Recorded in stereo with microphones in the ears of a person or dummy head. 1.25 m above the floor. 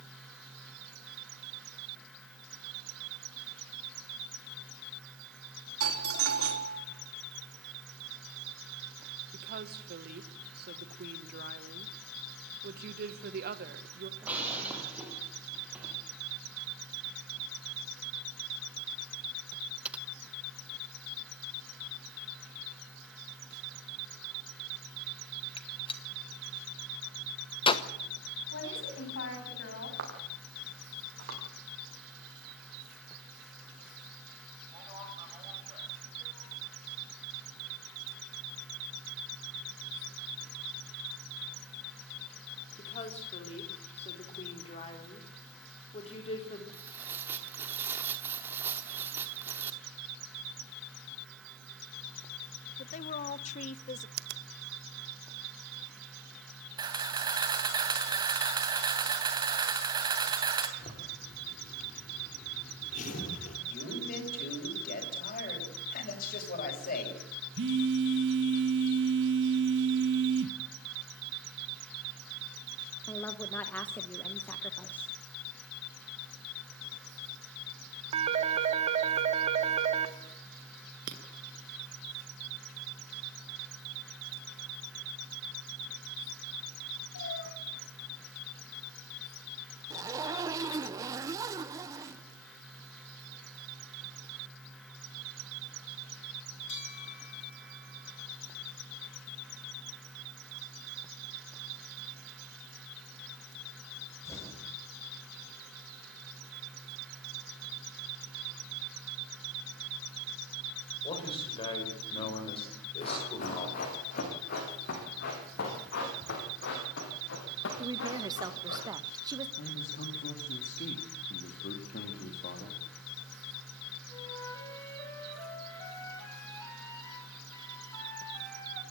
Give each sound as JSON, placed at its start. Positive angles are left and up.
{"t": 5.8, "sound": "a doorbell", "side_deg": -80, "distance_m": 3.5}
{"t": 9.3, "sound": "a woman speaking", "side_deg": -50, "distance_m": 1.2}
{"t": 14.2, "sound": "breaking glass", "side_deg": -10, "distance_m": 4.0}
{"t": 19.9, "sound": "typing on a keyboard", "side_deg": -5, "distance_m": 0.6}
{"t": 25.6, "sound": "a gunshot", "side_deg": 25, "distance_m": 1.2}
{"t": 28.5, "sound": "a woman speaking", "side_deg": 80, "distance_m": 9.5}
{"t": 30.0, "sound": "footsteps", "side_deg": -65, "distance_m": 6.0}
{"t": 34.7, "sound": "a man speaking", "side_deg": -30, "distance_m": 8.5}
{"t": 42.8, "sound": "a woman speaking", "side_deg": 35, "distance_m": 3.5}
{"t": 46.7, "sound": "tearing paper", "side_deg": -10, "distance_m": 1.1}
{"t": 52.8, "sound": "a woman speaking", "side_deg": 40, "distance_m": 0.7}
{"t": 54.2, "sound": "a finger snap", "side_deg": -65, "distance_m": 0.8}
{"t": 56.8, "sound": "a camera shutter", "side_deg": -25, "distance_m": 2.5}
{"t": 60.8, "sound": "a zipper", "side_deg": 45, "distance_m": 6.5}
{"t": 63.7, "sound": "a man speaking", "side_deg": 50, "distance_m": 6.5}
{"t": 67.5, "sound": "a phone buzzing", "side_deg": -60, "distance_m": 1.1}
{"t": 73.1, "sound": "a woman speaking", "side_deg": 10, "distance_m": 1.3}
{"t": 78.1, "sound": "a phone ringing", "side_deg": -35, "distance_m": 1.5}
{"t": 81.1, "sound": "breaking glass", "side_deg": -50, "distance_m": 1.9}
{"t": 87.2, "sound": "a cat meowing", "side_deg": 80, "distance_m": 6.0}
{"t": 89.9, "sound": "a zipper", "side_deg": -25, "distance_m": 0.9}
{"t": 96.7, "sound": "a bell", "side_deg": 40, "distance_m": 6.5}
{"t": 104.2, "sound": "an explosion", "side_deg": 15, "distance_m": 5.5}
{"t": 111.0, "sound": "a man speaking", "side_deg": 35, "distance_m": 6.5}
{"t": 113.0, "sound": "running footsteps", "side_deg": 50, "distance_m": 8.0}
{"t": 117.8, "sound": "a woman speaking", "side_deg": -20, "distance_m": 1.3}
{"t": 119.6, "sound": "a man speaking", "side_deg": 50, "distance_m": 3.0}
{"t": 124.1, "sound": "a flute", "side_deg": 20, "distance_m": 6.0}